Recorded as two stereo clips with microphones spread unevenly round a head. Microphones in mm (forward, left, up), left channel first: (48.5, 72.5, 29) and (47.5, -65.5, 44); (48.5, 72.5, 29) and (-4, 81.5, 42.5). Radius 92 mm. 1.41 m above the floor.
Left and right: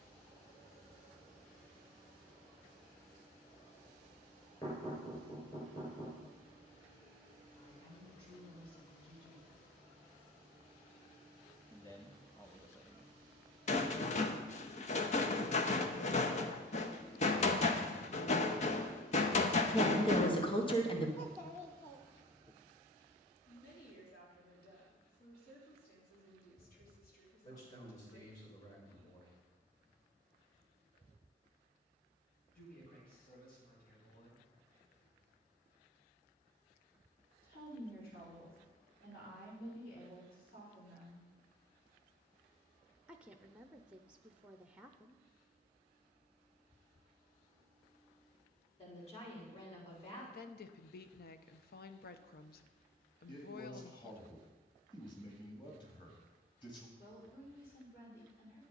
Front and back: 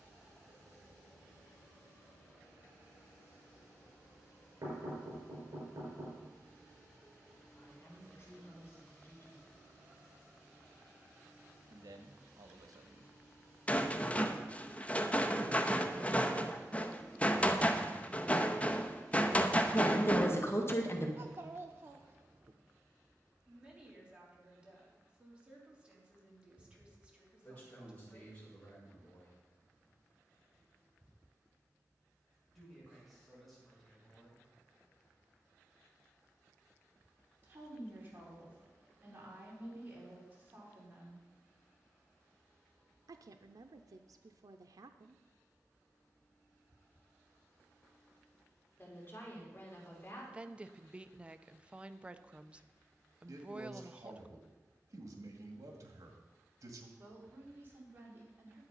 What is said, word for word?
And then all of a sudden, Back then, there was a culture and the Many years after their death, some circumstances induced her sister Which Cassandra tone to is the pray. age of the raccoon boy? Do me a great service, my dear lord. Tell me your troubles, and I may be able to soften them. I can't remember things before they happen. Then the giant ran up a bad. Then dip in beaten egg and fine breadcrumbs and It broil was on a hot. horrible. He was making love to her. Dis- Well, bring me some brandy and her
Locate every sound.
4.6 s knocking: 150° left, 5.5 m
7.5 s a woman speaking: 40° left, 4.5 m
11.7 s a man speaking: 165° left, 1.2 m
13.7 s a rattle: 65° left, 0.8 m
19.7 s a woman speaking: 35° left, 2 m
21.2 s a child speaking: 170° left, 0.6 m
23.5 s a woman speaking: 100° left, 3.5 m
27.4 s a man speaking: 55° left, 6 m
32.5 s a man speaking: 80° left, 6 m
37.4 s a woman speaking: 115° left, 4.5 m
43.1 s a woman speaking: 175° right, 0.6 m
48.8 s a woman speaking: 45° left, 4.5 m
50.3 s a woman speaking: 100° left, 0.7 m
53.3 s a man speaking: 155° left, 2.0 m
57.0 s a woman speaking: 125° left, 4 m